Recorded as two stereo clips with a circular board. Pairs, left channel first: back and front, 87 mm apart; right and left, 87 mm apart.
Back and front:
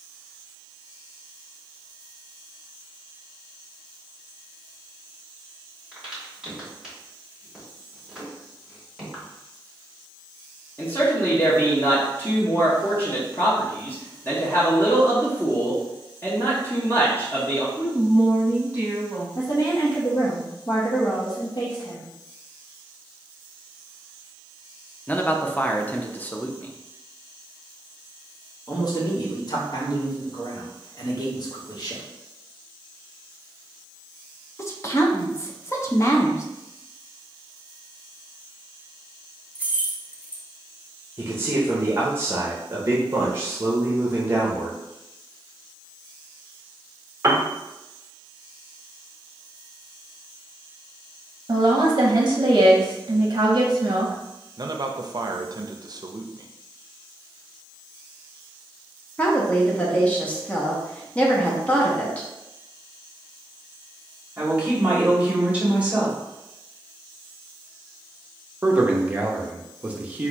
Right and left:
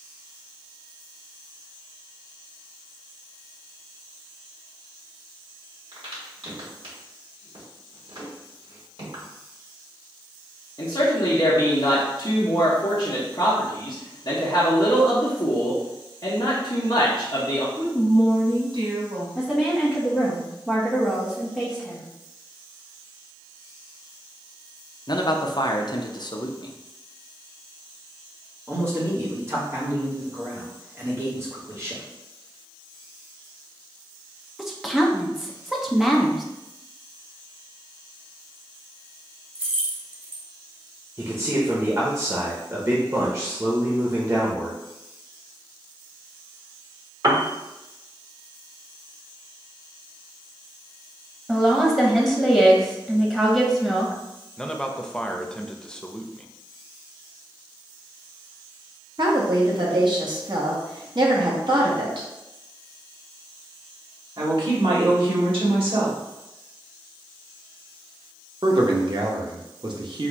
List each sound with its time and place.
5.9 s a crack: 85° left, 2 m
10.8 s a man speaking: 125° right, 1.3 m
17.8 s a woman speaking: 75° left, 2.5 m
19.4 s a woman speaking: straight behind, 1.2 m
25.1 s a man speaking: 110° right, 0.6 m
28.7 s a man speaking: 145° left, 1.5 m
34.6 s a woman speaking: 175° left, 0.8 m
39.5 s keys jangling: 75° left, 0.8 m
41.2 s a man speaking: 50° left, 0.9 m
47.2 s a piano: 55° left, 0.8 m
51.5 s a woman speaking: 10° left, 0.8 m
54.6 s a man speaking: 10° right, 0.6 m
59.2 s a woman speaking: 110° left, 1.3 m
64.4 s a woman speaking: 75° left, 1.9 m
68.6 s a man speaking: 70° left, 0.9 m